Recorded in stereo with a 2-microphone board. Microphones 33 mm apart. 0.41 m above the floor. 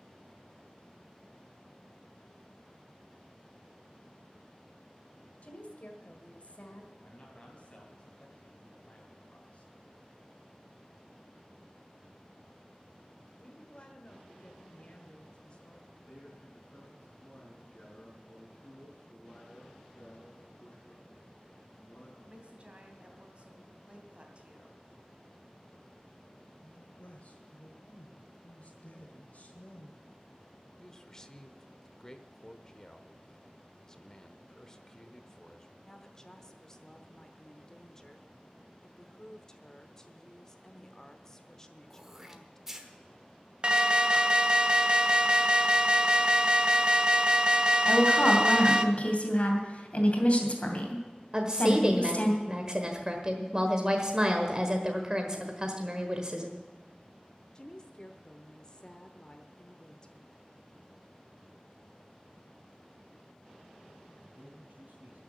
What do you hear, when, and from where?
5.4 s a woman speaking: 50° left (ahead or behind), 1.9 m
7.0 s a man speaking: 45° left (ahead or behind), 3.5 m
13.4 s a woman speaking: 40° left (ahead or behind), 1.7 m
16.1 s a man speaking: 40° left (ahead or behind), 5.5 m
22.2 s a woman speaking: 40° right (ahead or behind), 2.5 m
26.6 s a man speaking: 55° left (ahead or behind), 1.3 m
30.8 s a man speaking: 20° left (ahead or behind), 0.9 m
35.9 s a woman speaking: 20° left (ahead or behind), 0.9 m
41.9 s throat clearing: 15° right (ahead or behind), 1.2 m
43.6 s an alarm: 35° right (ahead or behind), 0.8 m
47.9 s a woman speaking: 45° left (ahead or behind), 2.5 m
51.3 s a woman speaking: 25° right (ahead or behind), 1.3 m
57.5 s a woman speaking: 30° left (ahead or behind), 0.8 m
64.2 s a man speaking: 65° right (ahead or behind), 2.5 m